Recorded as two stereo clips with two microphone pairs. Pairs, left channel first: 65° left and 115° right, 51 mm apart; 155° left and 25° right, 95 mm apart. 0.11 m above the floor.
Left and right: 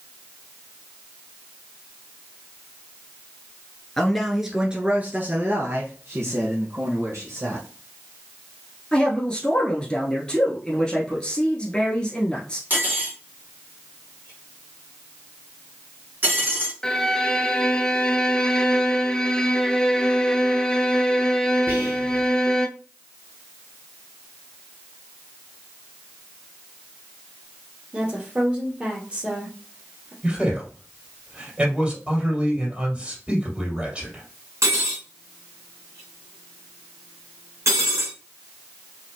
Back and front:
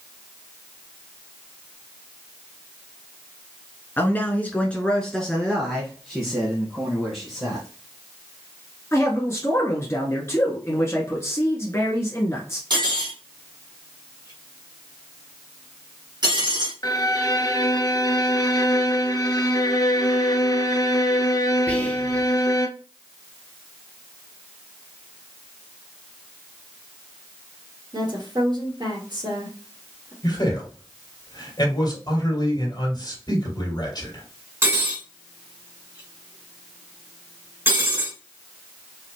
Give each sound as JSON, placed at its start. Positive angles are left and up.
{"t": 4.0, "sound": "a man speaking", "azimuth_deg": 125, "distance_m": 1.2}
{"t": 8.9, "sound": "a man speaking", "azimuth_deg": 125, "distance_m": 1.3}
{"t": 12.7, "sound": "cutlery clinking", "azimuth_deg": -65, "distance_m": 2.5}
{"t": 16.8, "sound": "a violin", "azimuth_deg": 135, "distance_m": 0.6}
{"t": 21.7, "sound": "whispering", "azimuth_deg": -135, "distance_m": 2.5}
{"t": 27.9, "sound": "a woman speaking", "azimuth_deg": -50, "distance_m": 2.5}
{"t": 30.2, "sound": "a man speaking", "azimuth_deg": -175, "distance_m": 3.0}
{"t": 34.6, "sound": "cutlery clinking", "azimuth_deg": -95, "distance_m": 3.5}